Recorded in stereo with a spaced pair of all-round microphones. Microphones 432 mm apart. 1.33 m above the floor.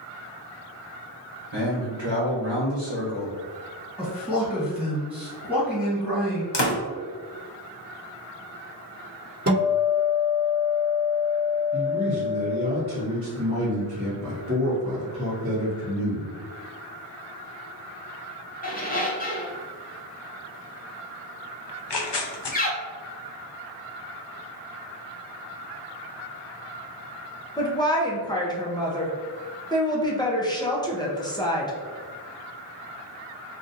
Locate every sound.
1.5 s a man speaking: 75° right (ahead or behind), 0.9 m
4.0 s a man speaking: 5° right (ahead or behind), 1.7 m
6.5 s a door slam: 70° left (ahead or behind), 0.8 m
9.5 s a guitar: 35° right (ahead or behind), 1.2 m
11.7 s a man speaking: 30° right (ahead or behind), 1.0 m
18.6 s a squeak: 20° left (ahead or behind), 0.7 m
21.7 s tearing paper: 70° left (ahead or behind), 0.6 m
27.6 s a woman speaking: 10° left (ahead or behind), 0.7 m